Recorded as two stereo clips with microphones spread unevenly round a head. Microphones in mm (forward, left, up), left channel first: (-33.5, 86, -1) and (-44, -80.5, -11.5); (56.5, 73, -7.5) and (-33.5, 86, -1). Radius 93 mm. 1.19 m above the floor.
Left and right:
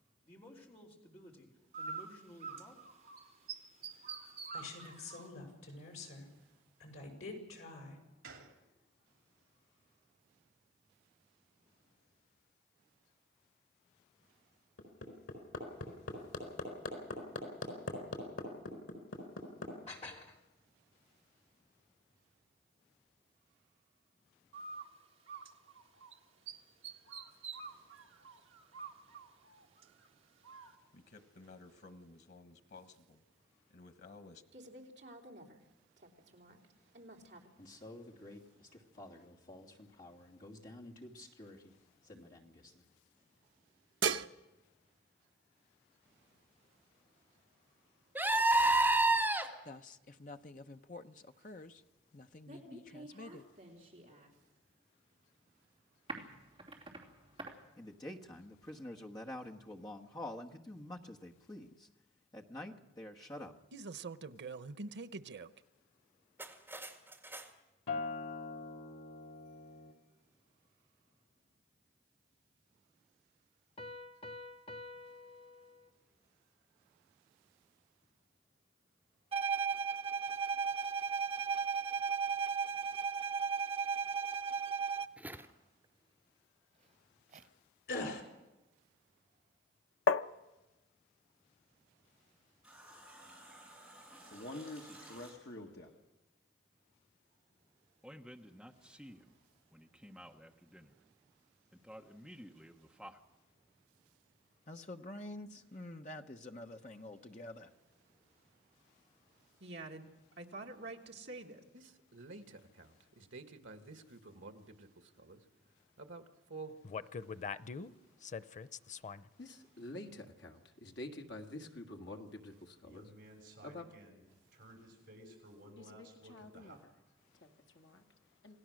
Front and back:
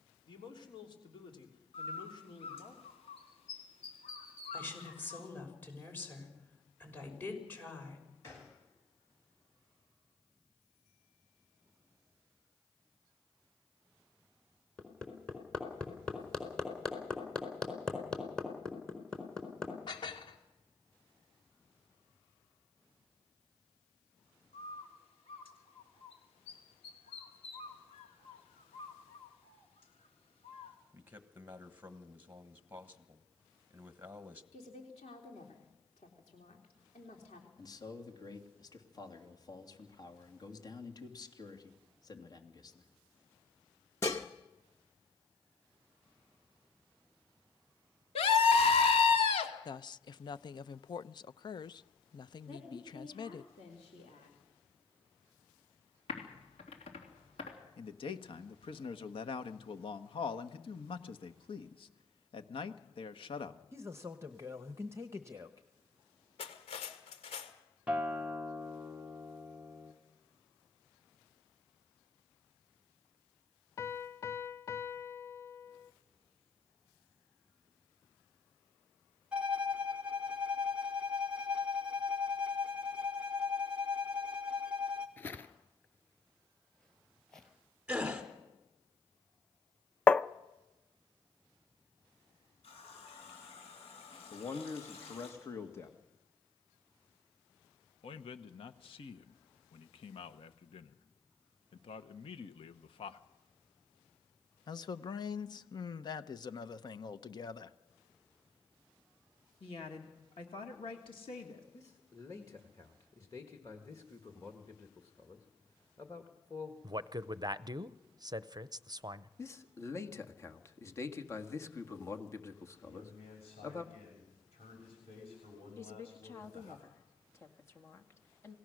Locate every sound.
0.3 s a man speaking: 20° left, 3 m
1.7 s a bird: 45° right, 3.5 m
4.5 s a woman speaking: 60° left, 6 m
8.2 s a gunshot: 85° right, 3 m
14.8 s hammering: 75° left, 4.5 m
19.9 s dishes clattering: 25° left, 2.5 m
24.5 s a bird: 65° right, 1.5 m
30.9 s a man speaking: 100° left, 1.4 m
34.5 s a woman speaking: 55° right, 3 m
37.6 s a man speaking: 35° left, 3 m
44.0 s dishes clattering: 80° right, 0.7 m
48.1 s a scream: 10° right, 2 m
49.6 s a woman speaking: 35° left, 0.7 m
52.5 s a woman speaking: 40° right, 3 m
56.1 s typing on a keyboard: 30° right, 3 m
57.8 s a man speaking: 15° left, 1.3 m
63.7 s a man speaking: 110° right, 0.8 m
66.4 s cutlery clinking: 15° right, 1.9 m
67.9 s a guitar: 95° left, 1.4 m
73.8 s a piano: 30° left, 0.7 m
79.3 s a violin: 110° right, 0.6 m
85.2 s footsteps: 15° right, 1.2 m; by 87.5 s 100° right, 1.7 m
87.9 s a gasp: 90° left, 3.5 m
90.1 s tapping: 70° left, 0.6 m
92.6 s a running tap: 5° right, 7.5 m
94.3 s a man speaking: 50° left, 1.7 m
98.0 s a man speaking: 10° right, 1.1 m
104.7 s a man speaking: 30° left, 1.0 m
109.6 s a woman speaking: 65° right, 1.9 m
111.7 s a man speaking: 80° right, 1.7 m
116.8 s a man speaking: 130° left, 0.7 m
119.4 s a man speaking: 50° left, 1.7 m
122.8 s a man speaking: 60° right, 6.5 m
125.8 s a woman speaking: 50° left, 1.7 m